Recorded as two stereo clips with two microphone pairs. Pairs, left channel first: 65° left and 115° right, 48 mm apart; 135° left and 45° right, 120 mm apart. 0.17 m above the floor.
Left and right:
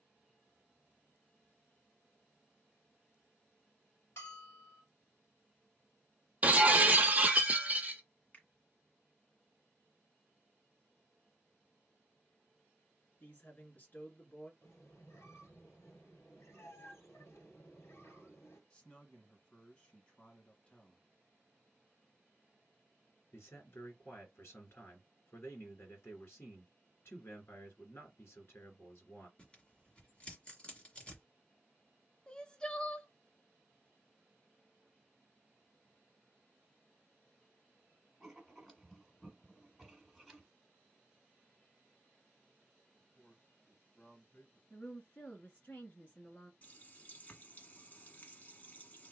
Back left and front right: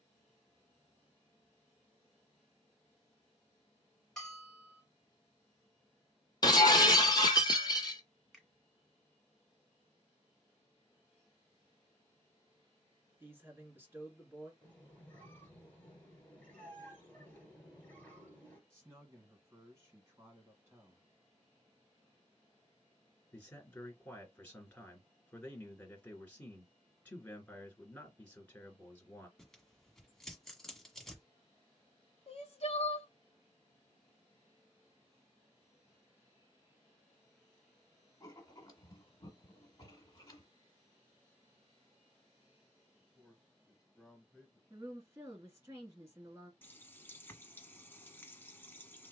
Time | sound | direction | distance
4.2 | a bell | 50° left | 2 m
6.4 | breaking glass | 175° right | 0.8 m
8.3 | a finger snap | 50° left | 1.7 m
13.2 | a man speaking | 25° left | 2.0 m
14.6 | a squeak | 60° left | 1.6 m
18.7 | a man speaking | 15° left | 2.0 m
23.3 | a man speaking | 60° left | 2.5 m
29.4 | tearing paper | 55° left | 1.5 m
32.3 | crying | 140° left | 0.6 m
38.2 | writing | 155° left | 1.6 m
42.9 | a man speaking | 40° left | 2.5 m
44.7 | a woman speaking | 15° left | 2 m
46.6 | a running tap | 80° left | 1.0 m